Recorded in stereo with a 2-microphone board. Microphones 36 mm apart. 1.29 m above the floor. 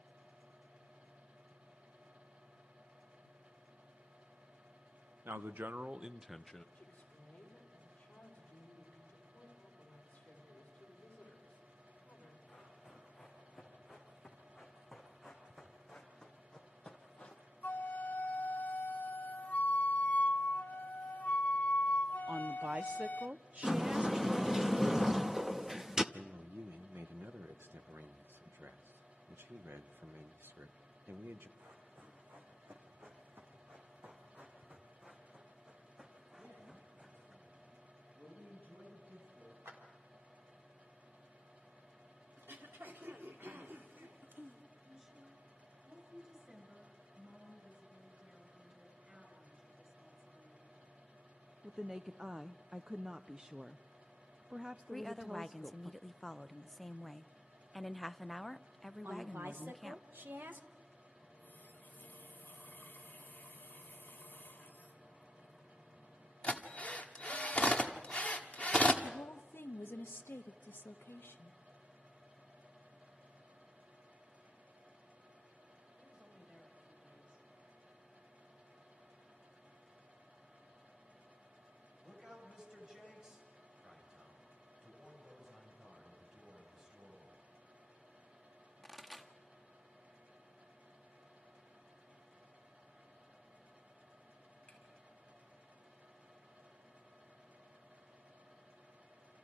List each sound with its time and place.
5.2 s a man speaking: 80° right, 0.8 m; by 6.7 s 15° left (ahead or behind), 0.9 m
6.8 s a woman speaking: 35° left (ahead or behind), 5 m
12.5 s running footsteps: 5° right (ahead or behind), 8 m; by 17.4 s 35° left (ahead or behind), 2.5 m
17.6 s a flute: 50° left (ahead or behind), 0.9 m
22.3 s a woman speaking: 35° right (ahead or behind), 0.6 m
23.6 s a sliding door: 15° right (ahead or behind), 0.7 m
26.1 s a man speaking: 75° right (ahead or behind), 1.2 m
31.6 s running footsteps: 70° right (ahead or behind), 6 m; by 37.4 s 20° right (ahead or behind), 6.5 m
36.4 s a man speaking: 75° right (ahead or behind), 10 m
39.6 s a clap: 90° right, 4 m
42.4 s throat clearing: 80° right, 2 m
44.9 s a woman speaking: 20° right (ahead or behind), 6.5 m
51.6 s a woman speaking: 20° right (ahead or behind), 0.5 m
54.9 s a woman speaking: 5° left (ahead or behind), 0.6 m
59.0 s a woman speaking: 65° right (ahead or behind), 1.7 m
61.2 s a running tap: 60° left (ahead or behind), 3.5 m
66.4 s a drill: 35° left (ahead or behind), 1.7 m
69.0 s a woman speaking: 80° left, 1.2 m
76.0 s a woman speaking: 25° right (ahead or behind), 5.5 m
82.0 s a man speaking: 20° right (ahead or behind), 6 m
88.8 s a pop: 5° left (ahead or behind), 1.9 m
94.7 s a finger snap: 20° left (ahead or behind), 6.5 m